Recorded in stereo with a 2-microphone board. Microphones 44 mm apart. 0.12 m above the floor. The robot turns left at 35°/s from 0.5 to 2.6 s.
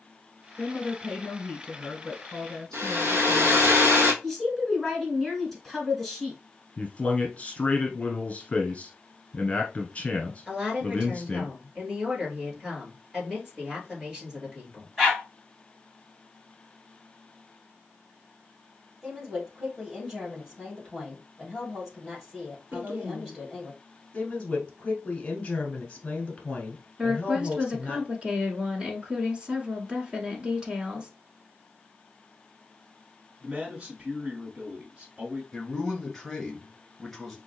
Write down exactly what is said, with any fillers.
Grandmother paid no heed to her, but called out to Woodles, "You seem to be writing merely to cover the sheet." He flung it straight at Woodles' face, an act of chance, Aladdin of returns instinct. home in the order he had come, amidst the acclamations of the people. Siemenswitz quickly in German explained the point, when Helmholtz could not see it, although he understood English. Siemenswitz quickly in German explained the point. The request was a complicated one, including several definite details. The man of superior abilities always... They ruined the trade, which was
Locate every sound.
0.6 s a woman speaking: 30° left (ahead or behind), 1.3 m; by 3.7 s 10° left (ahead or behind), 1.3 m
2.7 s a hair dryer: 70° right (ahead or behind), 1.0 m
4.2 s a woman speaking: 5° left (ahead or behind), 1.3 m
6.8 s a man speaking: 30° left (ahead or behind), 1.3 m
10.5 s a woman speaking: 20° right (ahead or behind), 2 m
15.0 s a dog barking: 10° right (ahead or behind), 2.5 m
19.0 s a woman speaking: 15° right (ahead or behind), 3 m
22.7 s a woman speaking: 35° right (ahead or behind), 1.9 m
24.1 s a woman speaking: 20° left (ahead or behind), 1.1 m
27.0 s a woman speaking: 25° right (ahead or behind), 1.2 m
33.4 s a man speaking: 30° right (ahead or behind), 1.5 m
35.5 s a man speaking: centre (ahead or behind), 1.6 m